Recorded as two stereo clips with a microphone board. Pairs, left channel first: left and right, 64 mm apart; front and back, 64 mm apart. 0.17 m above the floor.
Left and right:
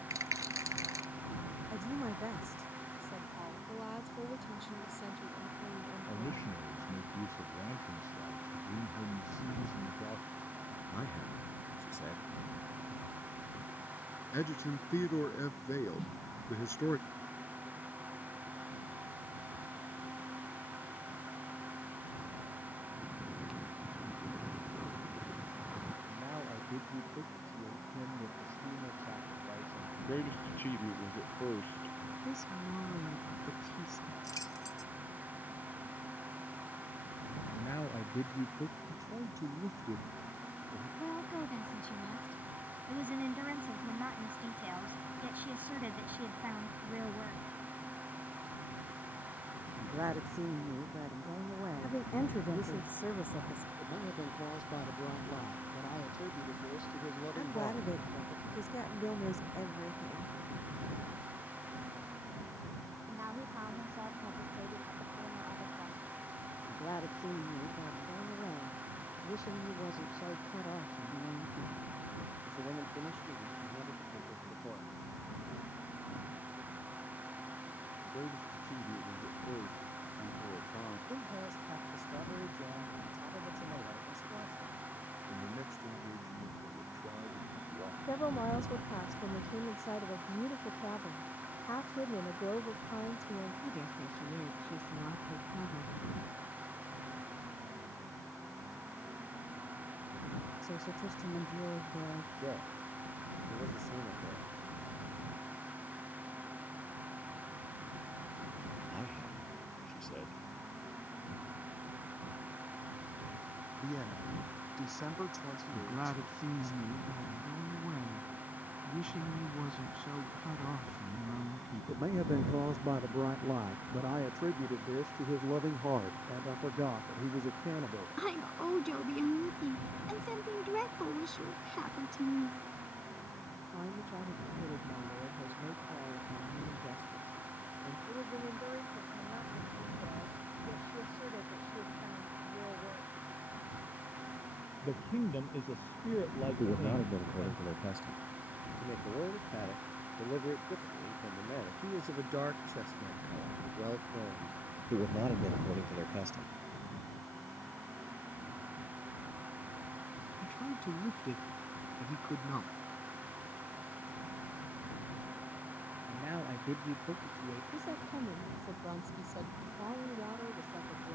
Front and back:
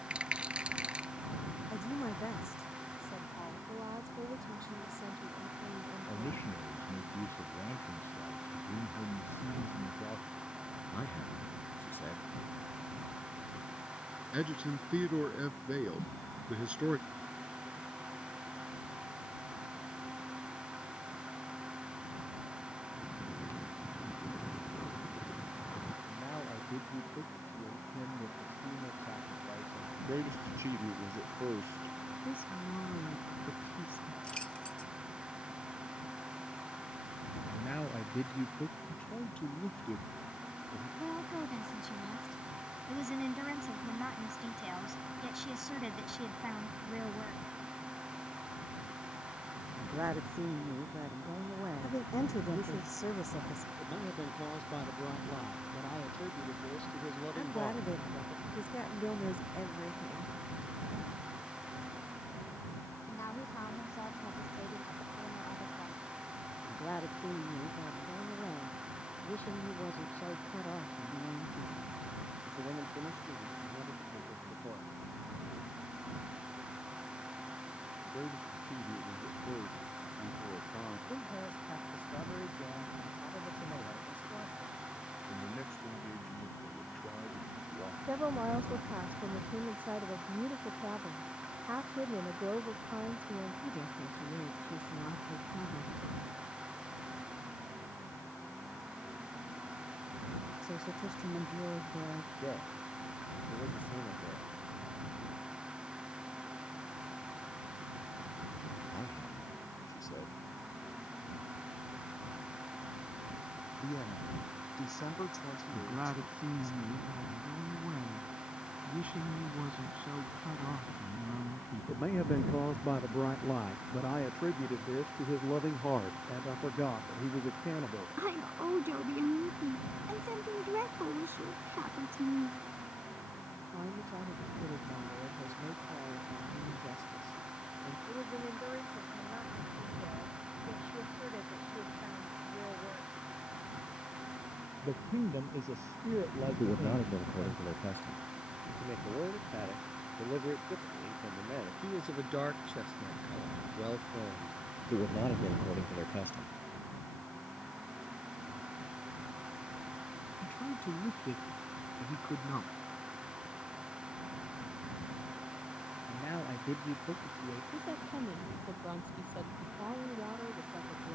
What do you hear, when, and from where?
0.1 s a rattle: 110° right
1.7 s a woman speaking: 50° right
3.7 s a woman speaking: straight behind
6.1 s a man speaking: 55° left
10.9 s a man speaking: 50° left
14.3 s a man speaking: 115° left
16.0 s a snare drum: 10° right
22.9 s snoring: 10° right
26.0 s a man speaking: 50° right
30.0 s a man speaking: 145° left
32.2 s a woman speaking: 15° left
34.2 s keys jangling: 75° left
37.5 s a man speaking: 70° left
38.9 s a man speaking: 70° right
41.0 s a woman speaking: 105° left
42.9 s a woman speaking: 105° right
49.8 s a woman speaking: 125° right
51.8 s a woman speaking: 30° left
53.8 s a man speaking: 75° left
57.4 s a woman speaking: 60° left
63.1 s a woman speaking: 40° right
66.7 s a woman speaking: 65° left
72.5 s a man speaking: 175° right
78.0 s a man speaking: 70° left
81.1 s a man speaking: 65° right
85.3 s a man speaking: 75° right
88.1 s a woman speaking: 120° left
93.6 s a woman speaking: 25° left
100.6 s a woman speaking: 105° left
102.4 s a man speaking: 60° right
108.9 s a man speaking: 10° left
113.8 s a man speaking: straight ahead
115.7 s a woman speaking: 145° right
121.9 s a man speaking: 65° right
128.2 s a woman speaking: 165° left
133.7 s a woman speaking: 150° right
138.1 s a woman speaking: 110° right
144.8 s a man speaking: 145° left
146.6 s a man speaking: 55° left
148.8 s a man speaking: 120° left
151.8 s a man speaking: 105° right
154.9 s a man speaking: 50° right
160.4 s a man speaking: 40° left
166.1 s a man speaking: 45° right
167.7 s a woman speaking: 115° right
169.6 s a woman speaking: 120° right